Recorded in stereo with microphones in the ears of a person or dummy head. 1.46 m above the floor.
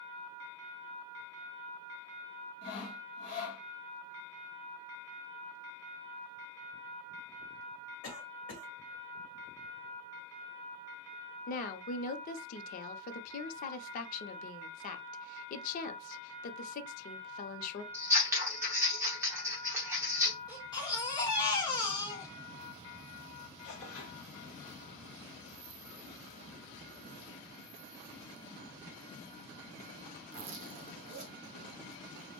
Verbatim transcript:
Now, we note this detail for the pure satisfaction of being exact. It chanced that the sixteenth fell in short...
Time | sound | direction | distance
2.6 | sawing | 45° left (ahead or behind) | 1.0 m
8.0 | a cough | 45° left (ahead or behind) | 1.5 m
11.5 | a woman speaking | 45° left (ahead or behind) | 0.5 m
17.9 | scissors | 10° right (ahead or behind) | 0.7 m
20.5 | a baby crying | 30° left (ahead or behind) | 1.5 m
23.6 | tearing paper | 45° left (ahead or behind) | 1.1 m
30.3 | a zipper | 40° right (ahead or behind) | 0.8 m